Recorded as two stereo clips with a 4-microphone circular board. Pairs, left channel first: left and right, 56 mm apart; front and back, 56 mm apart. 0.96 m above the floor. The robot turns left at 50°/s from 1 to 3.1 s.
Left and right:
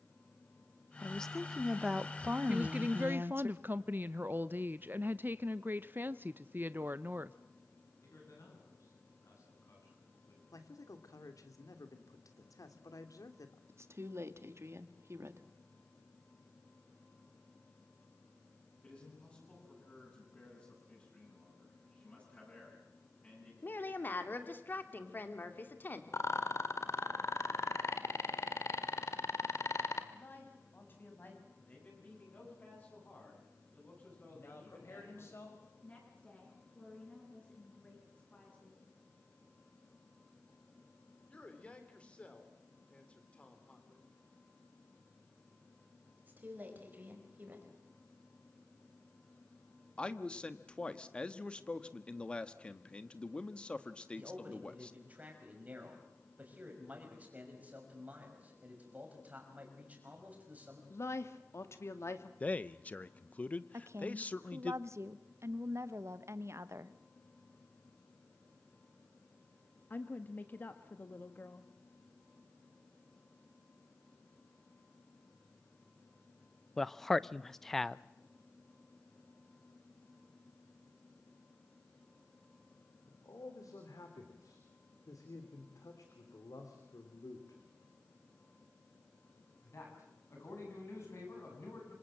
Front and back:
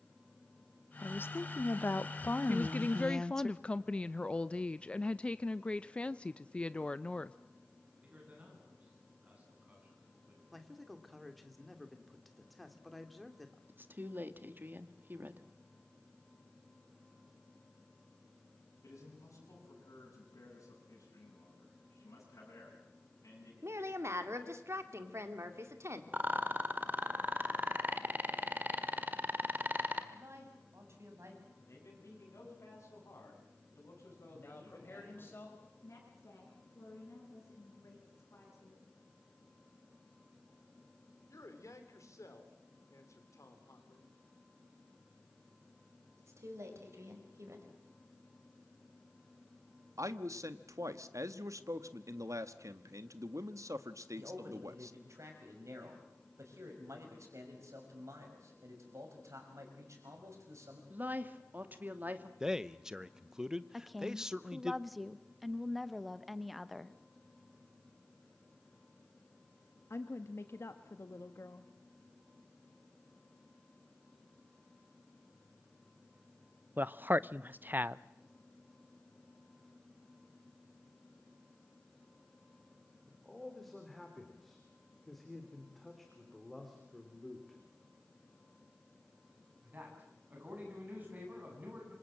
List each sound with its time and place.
1.0 s a woman speaking: 25° left, 1.0 m; by 3.5 s 80° right, 1.0 m
2.5 s a woman speaking: 30° right, 0.6 m; by 7.4 s 60° right, 0.6 m
8.0 s a man speaking: 115° left, 9.5 m
10.5 s a man speaking: 90° left, 2.5 m
13.7 s a woman speaking: 130° right, 1.6 m
18.8 s a man speaking: 25° left, 9 m
23.6 s a woman speaking: 145° left, 2 m
26.1 s a rattle: 125° left, 1.9 m
30.1 s a woman speaking: 145° left, 6 m
31.6 s a man speaking: 30° left, 9 m
34.3 s a man speaking: 50° left, 6 m
35.8 s a woman speaking: 30° left, 10 m
41.3 s a man speaking: 20° left, 3.5 m
46.2 s a woman speaking: 150° right, 5.5 m
50.0 s a man speaking: 160° left, 1.2 m
54.2 s a man speaking: 155° right, 6 m
60.9 s a woman speaking: 125° left, 1.8 m
62.4 s a man speaking: 115° left, 0.8 m
63.7 s a woman speaking: 90° right, 1.0 m
69.9 s a woman speaking: 35° left, 1.2 m
76.8 s a man speaking: 170° left, 0.5 m
83.1 s a man speaking: 85° left, 3 m
89.6 s a man speaking: 125° left, 8 m